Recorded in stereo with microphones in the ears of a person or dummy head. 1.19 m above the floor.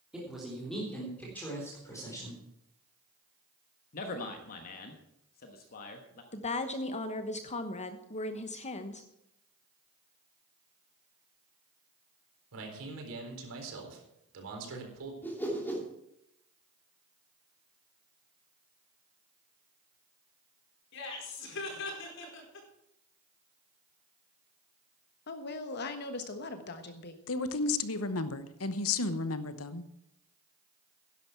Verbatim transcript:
It was a unique and picturesque procession. Never mind, my man, said the squire. The badge and the honor of his comrade were in his hands. When I came again to myself, the monster had pulled... Yes! Oh, well, I noticed a lot of dodging bait. They were things to be remembered, and he soon remembered them.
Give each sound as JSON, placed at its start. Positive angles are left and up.
{"t": 0.1, "sound": "a man speaking", "side_deg": -5, "distance_m": 3.0}
{"t": 3.9, "sound": "a man speaking", "side_deg": 50, "distance_m": 1.3}
{"t": 6.3, "sound": "a woman speaking", "side_deg": 35, "distance_m": 1.2}
{"t": 12.5, "sound": "a man speaking", "side_deg": -80, "distance_m": 4.0}
{"t": 15.2, "sound": "a whoosh", "side_deg": 10, "distance_m": 3.0}
{"t": 20.9, "sound": "laughter", "side_deg": 70, "distance_m": 4.5}
{"t": 25.3, "sound": "a woman speaking", "side_deg": 55, "distance_m": 1.4}
{"t": 27.3, "sound": "a woman speaking", "side_deg": 75, "distance_m": 1.0}